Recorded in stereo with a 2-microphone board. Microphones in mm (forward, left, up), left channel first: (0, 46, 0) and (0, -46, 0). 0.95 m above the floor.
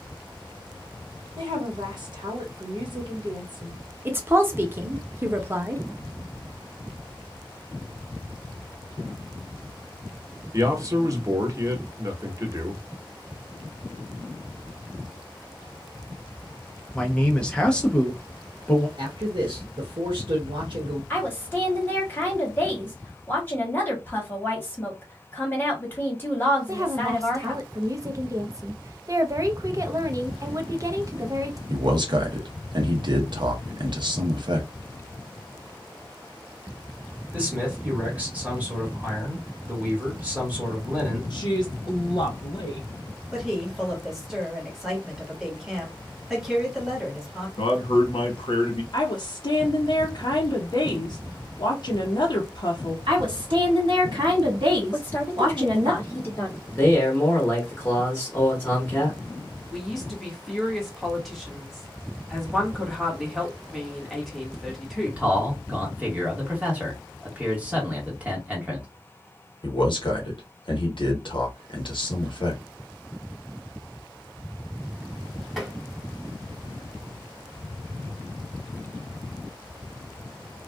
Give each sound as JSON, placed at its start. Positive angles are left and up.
{"t": 1.4, "sound": "a woman speaking", "side_deg": -55, "distance_m": 1.3}
{"t": 4.0, "sound": "a woman speaking", "side_deg": -25, "distance_m": 0.6}
{"t": 10.5, "sound": "a man speaking", "side_deg": -35, "distance_m": 0.8}
{"t": 16.9, "sound": "a man speaking", "side_deg": 10, "distance_m": 0.5}
{"t": 19.0, "sound": "a man speaking", "side_deg": -60, "distance_m": 0.9}
{"t": 21.1, "sound": "a woman speaking", "side_deg": 20, "distance_m": 1.2}
{"t": 26.7, "sound": "a woman speaking", "side_deg": -35, "distance_m": 0.5}
{"t": 31.7, "sound": "a man speaking", "side_deg": -55, "distance_m": 0.7}
{"t": 37.3, "sound": "a man speaking", "side_deg": -15, "distance_m": 1.8}
{"t": 41.3, "sound": "a woman speaking", "side_deg": 60, "distance_m": 0.7}
{"t": 43.3, "sound": "a woman speaking", "side_deg": -5, "distance_m": 1.6}
{"t": 47.6, "sound": "a man speaking", "side_deg": 75, "distance_m": 1.0}
{"t": 48.9, "sound": "a woman speaking", "side_deg": 50, "distance_m": 0.7}
{"t": 53.1, "sound": "a woman speaking", "side_deg": -60, "distance_m": 1.4}
{"t": 54.9, "sound": "a woman speaking", "side_deg": 25, "distance_m": 1.0}
{"t": 56.7, "sound": "a man speaking", "side_deg": 20, "distance_m": 0.8}
{"t": 59.7, "sound": "a woman speaking", "side_deg": 0, "distance_m": 1.4}
{"t": 65.0, "sound": "a man speaking", "side_deg": -15, "distance_m": 1.3}
{"t": 69.6, "sound": "a man speaking", "side_deg": 60, "distance_m": 0.8}
{"t": 75.6, "sound": "tapping", "side_deg": 0, "distance_m": 1.7}